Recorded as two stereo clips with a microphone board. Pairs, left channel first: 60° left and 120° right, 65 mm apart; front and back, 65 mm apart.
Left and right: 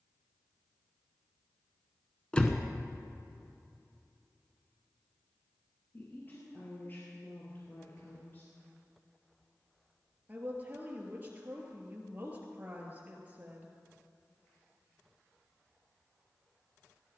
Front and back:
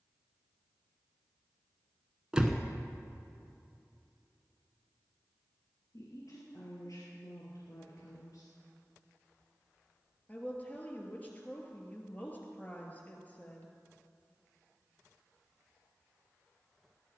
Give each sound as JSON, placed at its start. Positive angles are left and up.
{"t": 2.3, "sound": "a door slam", "azimuth_deg": 120, "distance_m": 1.1}
{"t": 5.9, "sound": "a woman speaking", "azimuth_deg": 5, "distance_m": 3.5}
{"t": 10.3, "sound": "a woman speaking", "azimuth_deg": -60, "distance_m": 2.5}